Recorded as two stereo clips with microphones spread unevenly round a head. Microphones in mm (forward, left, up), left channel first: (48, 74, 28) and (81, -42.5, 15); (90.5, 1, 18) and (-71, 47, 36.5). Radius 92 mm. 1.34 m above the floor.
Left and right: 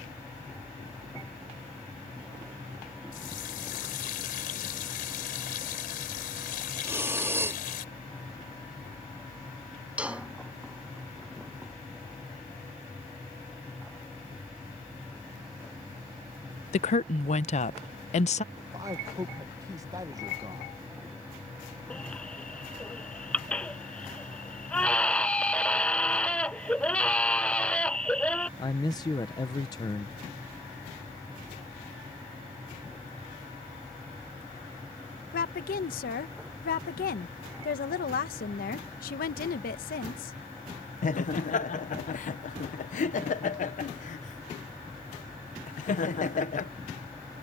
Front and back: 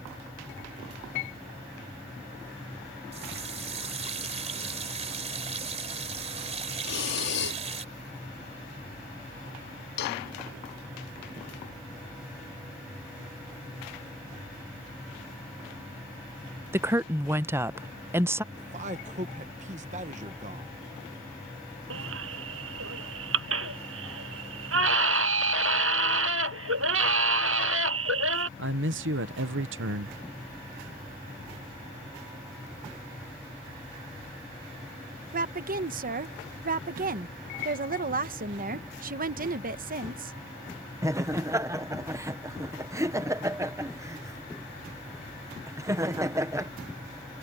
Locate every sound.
3.1 s a running tap: 110° left
6.8 s breathing: 5° right
10.0 s a cowbell: 10° left
16.7 s a woman speaking: 90° left
18.5 s a man speaking: 140° right
21.9 s a baby crying: 170° right
28.6 s a man speaking: 175° left
35.3 s a woman speaking: 125° left
41.0 s laughter: 90° left